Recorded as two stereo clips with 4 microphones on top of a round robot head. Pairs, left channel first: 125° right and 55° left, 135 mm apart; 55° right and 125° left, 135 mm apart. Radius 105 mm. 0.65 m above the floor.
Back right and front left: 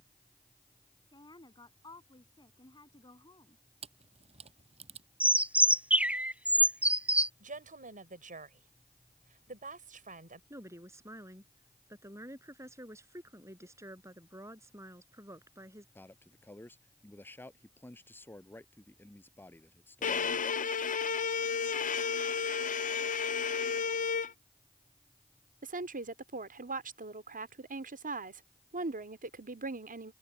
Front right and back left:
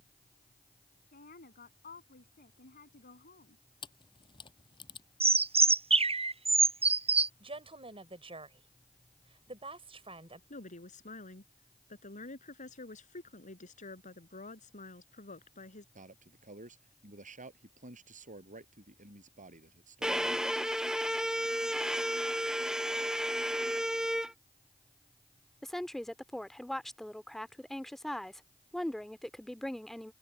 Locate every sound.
1.1 s a woman speaking: 65° right
3.8 s a camera shutter: 5° left
5.2 s a bird: 130° left
7.4 s a woman speaking: 75° left
10.5 s a woman speaking: 20° right
15.9 s a man speaking: 155° left
20.0 s a violin: 145° right
25.6 s a woman speaking: 35° left